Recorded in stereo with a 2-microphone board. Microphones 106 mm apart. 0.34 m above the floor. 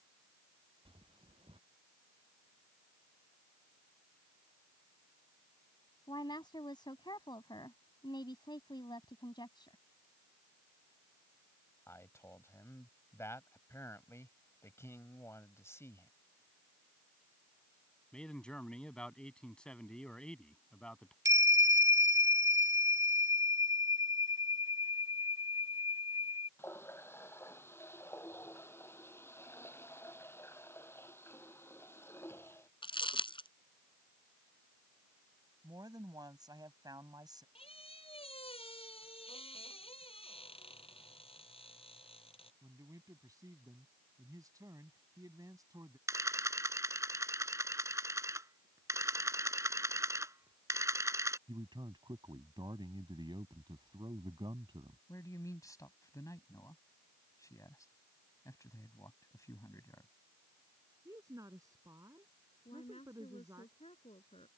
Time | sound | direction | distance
0.8 | footsteps | 60° right (ahead or behind) | ?
6.1 | a woman speaking | 45° left (ahead or behind) | ?
11.9 | a man speaking | 25° left (ahead or behind) | ?
18.1 | a man speaking | 10° left (ahead or behind) | ?
21.2 | a bell | 30° right (ahead or behind) | ?
26.6 | a running tap | 20° left (ahead or behind) | ?
32.8 | crumpling | 50° left (ahead or behind) | ?
35.6 | a woman speaking | 40° right (ahead or behind) | ?
37.5 | a squeak | 65° left (ahead or behind) | ?
42.6 | a man speaking | 35° right (ahead or behind) | ?
46.1 | a camera shutter | 30° right (ahead or behind) | ?
51.5 | a man speaking | 45° right (ahead or behind) | ?
55.1 | a man speaking | 30° left (ahead or behind) | ?
61.0 | a woman speaking | 35° right (ahead or behind) | ?
62.6 | a woman speaking | 75° left (ahead or behind) | ?